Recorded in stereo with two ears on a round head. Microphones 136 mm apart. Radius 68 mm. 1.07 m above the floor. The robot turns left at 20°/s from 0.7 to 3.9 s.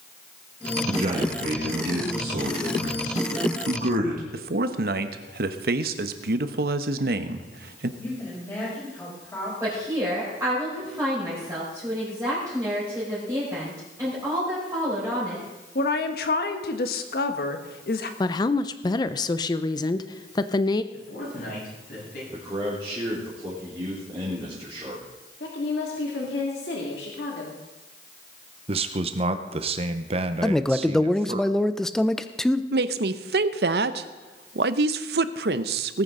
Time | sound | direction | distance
0.9 | a man speaking | 50° right | 1.8 m
4.3 | a man speaking | 70° right (ahead or behind) | 0.9 m
8.0 | a woman speaking | 25° left (ahead or behind) | 6.5 m
9.6 | a woman speaking | 15° right (ahead or behind) | 5 m
15.8 | a woman speaking | 65° left (ahead or behind) | 1.3 m
18.2 | a woman speaking | 25° left (ahead or behind) | 0.6 m
20.9 | a man speaking | 65° left (ahead or behind) | 8 m
22.3 | a man speaking | 25° right (ahead or behind) | 4 m
25.4 | a woman speaking | 80° left | 2.5 m
28.7 | a man speaking | 40° right (ahead or behind) | 0.7 m
30.4 | a man speaking | 5° left (ahead or behind) | 0.5 m
32.7 | a woman speaking | 75° right (ahead or behind) | 0.7 m